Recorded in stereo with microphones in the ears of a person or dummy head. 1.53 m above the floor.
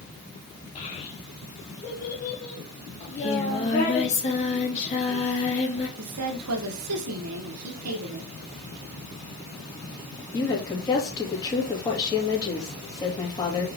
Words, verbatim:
You're my sunshine. It said it was a sissy name and she hated it. You have confessed to the truth of what she alleges, said my father.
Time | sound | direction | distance
0.8 | a child speaking | 35° left (ahead or behind) | 0.7 m
3.0 | singing | 35° left (ahead or behind) | 3 m
6.0 | a woman speaking | 85° right | 1.4 m
10.3 | a woman speaking | 25° left (ahead or behind) | 2.5 m